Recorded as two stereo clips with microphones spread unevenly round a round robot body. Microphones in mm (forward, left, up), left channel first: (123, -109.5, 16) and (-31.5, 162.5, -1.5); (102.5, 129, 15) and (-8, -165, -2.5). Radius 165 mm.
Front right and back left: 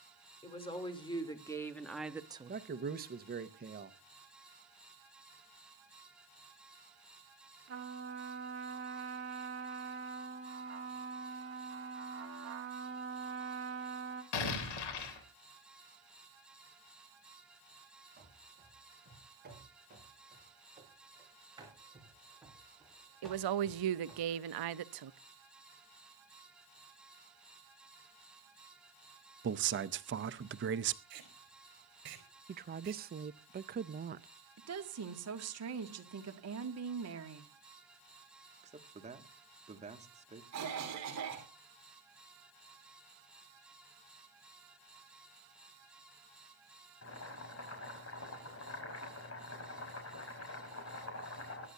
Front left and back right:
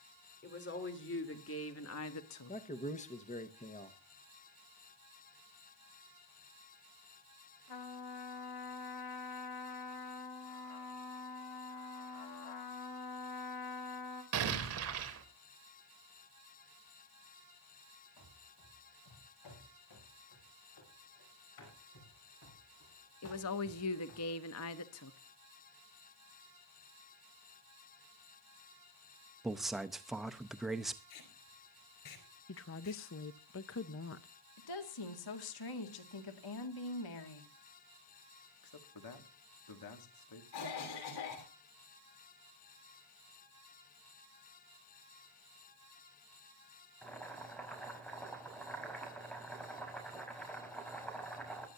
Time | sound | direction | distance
0.4 | a woman speaking | 10° left | 3.5 m
2.5 | a man speaking | 120° left | 1.0 m
7.7 | a trumpet | 75° left | 3 m
14.3 | an explosion | 70° right | 3.5 m
18.2 | running footsteps | 70° left | 8 m
23.2 | a woman speaking | 120° left | 0.8 m
29.4 | a man speaking | 165° left | 0.7 m
31.1 | tape being pulled | 105° left | 4 m
32.5 | a woman speaking | 85° left | 0.6 m
34.6 | a woman speaking | 85° left | 2 m
38.6 | a man speaking | 55° left | 2 m
40.5 | a cough | 85° left | 3 m
47.0 | boiling | 15° right | 5 m